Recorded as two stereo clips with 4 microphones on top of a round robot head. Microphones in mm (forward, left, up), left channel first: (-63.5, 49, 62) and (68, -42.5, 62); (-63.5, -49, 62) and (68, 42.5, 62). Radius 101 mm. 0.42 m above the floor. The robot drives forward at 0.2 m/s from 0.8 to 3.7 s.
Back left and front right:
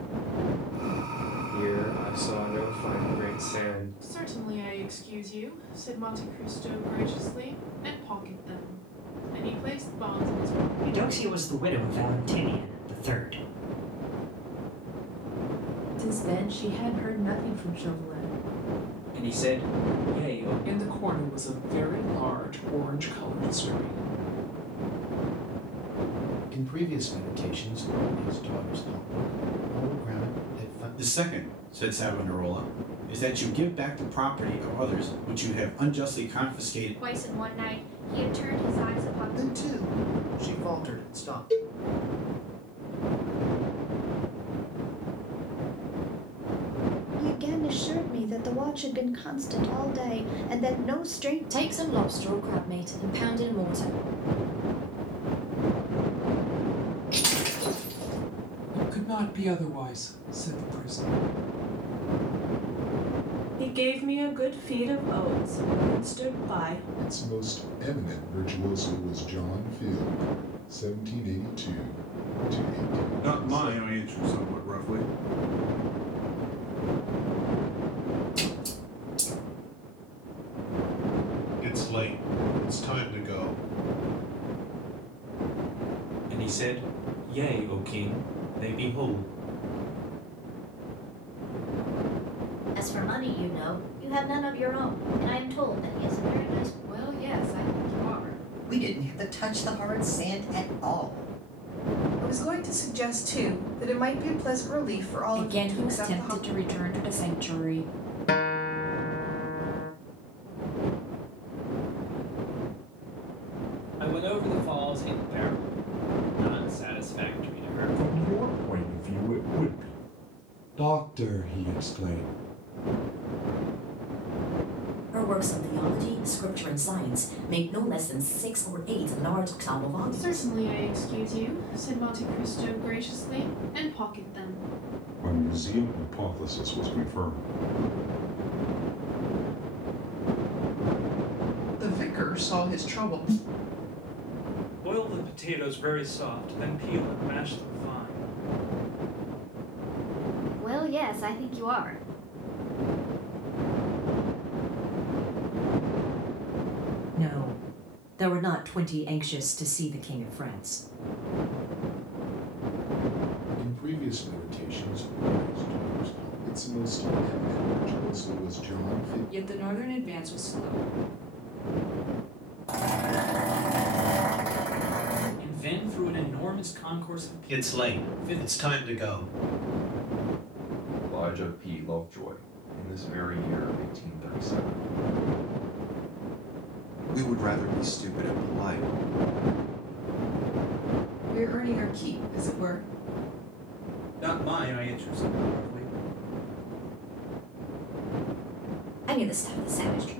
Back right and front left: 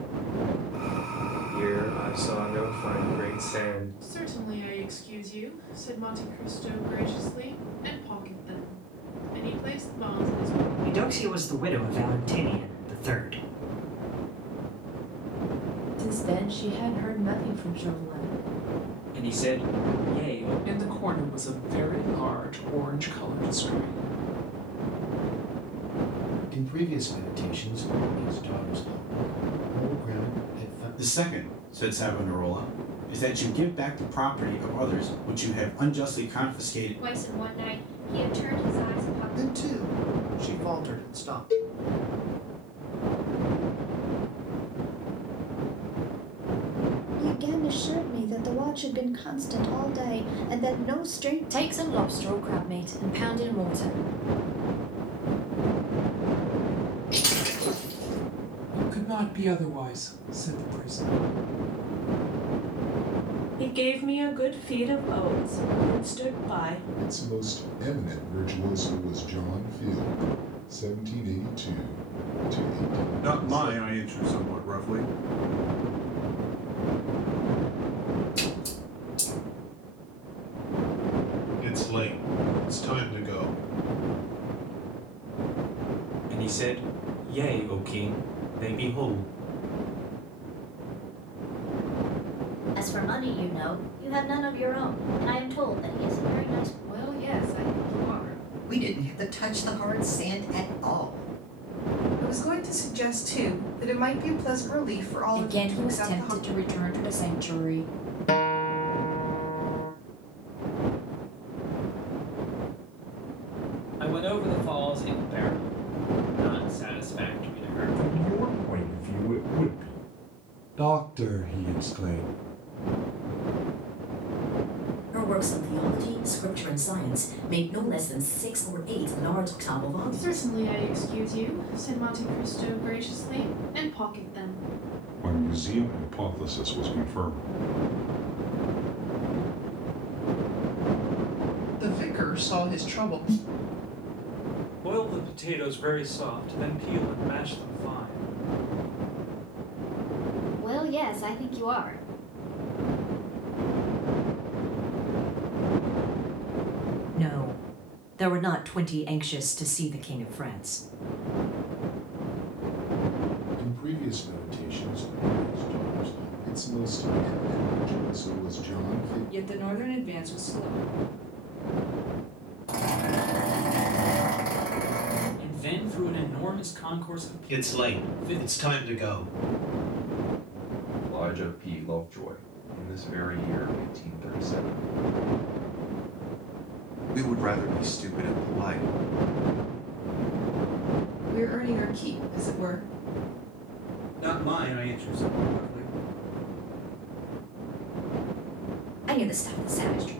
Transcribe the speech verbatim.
Here I saw no fine great sand. Certainly I excuse you, said Monte Cristo graciously, and pocketed them. And he placed the bonds in his pocket. Eudoxia was the widow of Valentinian the Third. Since then she had heard nothing from Chauvelin. And he said, yea. In the corner was a very large orange-colored screen. In previous meditations on his daughter's outlook, Old Graham had thought... The second, said Savonarola, is that you give back the property of others which you have unjustly confiscated. Twice in one night, he had turned his eyes upon... Then two, she faltered and stopped. He again assured me that the watch had been constant all day, and that no strength... Take some lobster or crab meat and pound it in mortar. It could not be otherwise, said the prisoner. He gave me a good feed of oats and stood by. Its most eminent virtuoso was John Field, seventeen eighty-two to eighteen. Not mine, I answered somewhat roughly. It's late. It's time to go. And he said, yea, O king, they be whole. As for money, you know, you have none of your own, and I am told that he is a very nice... Well, yes, I think you are. We didn't have to touch the hard sand at all. I was going to suggest, too, that it might be a pleasant relief for all of you to accept the... Again, he was tempted to return to the sanctuary. I went over the falls in barrel. Not satisfactory to her. From your point of view, it would be. Doctor, he exclaimed. Her works on theology, scripture, and science made no less than six or eight large octavo volumes. Certainly I excuse you, said Monte Cristo graciously, and pocketed them. My museum hypothesis was confirmed. The vicar saw his trouble. Boil the potatoes very soft, then peel and mash them fine. Well, yes, I think you are. No, there were not twenty anxious to see the King of France. In previous meditations, its most virtuoso was John. Yet the northern advance was slow. And then through an enormous concourse of... It's late. It's time to go. Elijah P. Lovejoy, in this very year of eighteen thirty-seven. We would rather be stupid and polite. We're earning our keep, as it were. Not mine, I answered something roughly. I knew the stuff of the savage.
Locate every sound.
1.5 s a man speaking: 115° left, 0.9 m; by 3.9 s 145° left, 1.1 m
4.0 s a woman speaking: 135° right, 1.8 m
10.8 s a man speaking: 35° right, 1.6 m
16.0 s a woman speaking: 80° left, 1.5 m
19.1 s a man speaking: 145° right, 1.1 m
20.6 s a woman speaking: 170° left, 1.9 m
26.5 s a man speaking: 135° right, 2 m
31.0 s a man speaking: 85° right, 1.2 m
37.0 s a woman speaking: 120° right, 1.7 m
39.4 s a man speaking: 85° left, 1.0 m
41.5 s a cowbell: 130° right, 2 m
47.2 s a woman speaking: 45° left, 0.8 m
51.5 s a woman speaking: 25° right, 1.0 m
57.1 s breaking glass: 135° right, 2.0 m
58.7 s a woman speaking: 90° left, 1.4 m
63.6 s a woman speaking: 95° right, 1.1 m
67.0 s a man speaking: 90° left, 1.2 m
73.2 s a man speaking: 10° right, 1.1 m
78.4 s a splash: 130° right, 1.2 m
81.6 s a man speaking: 175° right, 1.8 m
86.3 s a man speaking: 35° right, 1.2 m
92.8 s a woman speaking: 165° left, 1.6 m
96.8 s a woman speaking: 120° right, 1.8 m
98.7 s a man speaking: 140° right, 2 m
102.2 s a woman speaking: 140° right, 2 m
105.3 s a woman speaking: 155° right, 1.0 m
108.3 s a guitar: 175° left, 0.6 m
114.0 s a man speaking: 60° right, 1.5 m
118.0 s a man speaking: 150° right, 1.8 m
120.8 s a man speaking: 110° left, 1.1 m
125.1 s a woman speaking: 145° right, 2 m
130.1 s a woman speaking: 175° right, 1.3 m
135.2 s a man speaking: 115° left, 0.9 m
141.8 s a woman speaking: 145° right, 1.8 m
143.3 s a snare drum: 175° left, 2 m
144.8 s a man speaking: 165° left, 1.3 m
150.6 s a woman speaking: 110° right, 0.9 m
157.2 s a woman speaking: 55° right, 0.8 m
163.6 s a man speaking: 170° left, 1.9 m
166.4 s a man speaking: 155° left, 1.4 m
169.3 s a woman speaking: 125° right, 1.2 m
172.7 s a zipper: 145° right, 2.5 m
175.4 s a man speaking: 170° left, 1.7 m
177.5 s a man speaking: 120° right, 1.6 m
181.1 s a man speaking: 170° right, 1.9 m
187.1 s a man speaking: 145° left, 0.8 m
191.3 s a woman speaking: straight behind, 2.5 m
194.2 s a man speaking: 140° right, 2 m
199.1 s a woman speaking: 140° right, 2 m